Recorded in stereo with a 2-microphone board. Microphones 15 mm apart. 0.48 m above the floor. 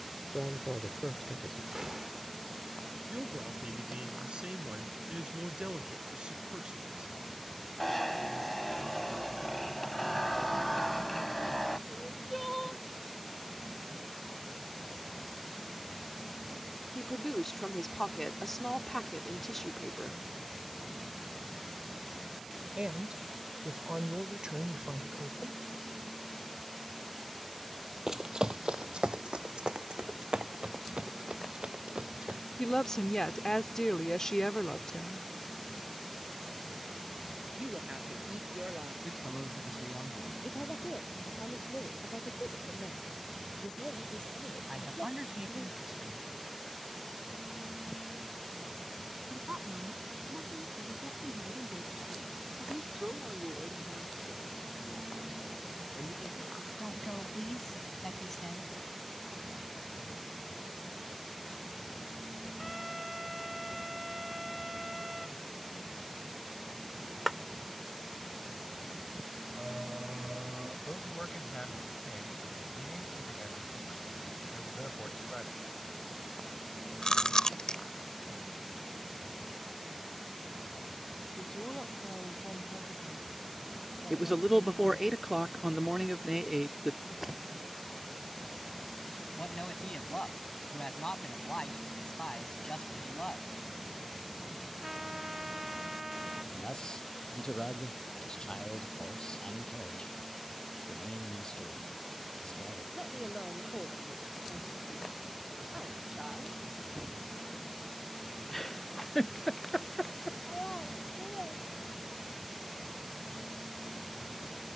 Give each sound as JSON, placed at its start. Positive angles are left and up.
{"t": 0.3, "sound": "a woman speaking", "side_deg": -5}
{"t": 1.7, "sound": "a gunshot", "side_deg": -30}
{"t": 3.1, "sound": "a man speaking", "side_deg": -75}
{"t": 7.8, "sound": "a zipper", "side_deg": 5}
{"t": 11.9, "sound": "crying", "side_deg": 5}
{"t": 16.9, "sound": "a woman speaking", "side_deg": 10}
{"t": 22.8, "sound": "a woman speaking", "side_deg": -55}
{"t": 28.1, "sound": "running footsteps", "side_deg": -25}
{"t": 32.6, "sound": "a woman speaking", "side_deg": 35}
{"t": 37.5, "sound": "a woman speaking", "side_deg": -85}
{"t": 39.0, "sound": "a man speaking", "side_deg": 5}
{"t": 40.4, "sound": "a woman speaking", "side_deg": 55}
{"t": 44.7, "sound": "a man speaking", "side_deg": -40}
{"t": 49.3, "sound": "a woman speaking", "side_deg": -75}
{"t": 52.9, "sound": "a man speaking", "side_deg": -40}
{"t": 56.8, "sound": "a woman speaking", "side_deg": 15}
{"t": 62.6, "sound": "a trumpet", "side_deg": -5}
{"t": 67.3, "sound": "a clap", "side_deg": -5}
{"t": 69.5, "sound": "singing", "side_deg": -65}
{"t": 70.9, "sound": "a man speaking", "side_deg": 25}
{"t": 77.0, "sound": "chewing", "side_deg": 50}
{"t": 81.4, "sound": "a woman speaking", "side_deg": 35}
{"t": 84.1, "sound": "a man speaking", "side_deg": -15}
{"t": 87.1, "sound": "a splash", "side_deg": -10}
{"t": 89.4, "sound": "a man speaking", "side_deg": 60}
{"t": 94.8, "sound": "a trumpet", "side_deg": -20}
{"t": 96.5, "sound": "a man speaking", "side_deg": 55}
{"t": 103.0, "sound": "a woman speaking", "side_deg": -20}
{"t": 107.0, "sound": "a thud", "side_deg": -25}
{"t": 108.5, "sound": "a giggle", "side_deg": 10}
{"t": 110.4, "sound": "a child speaking", "side_deg": 45}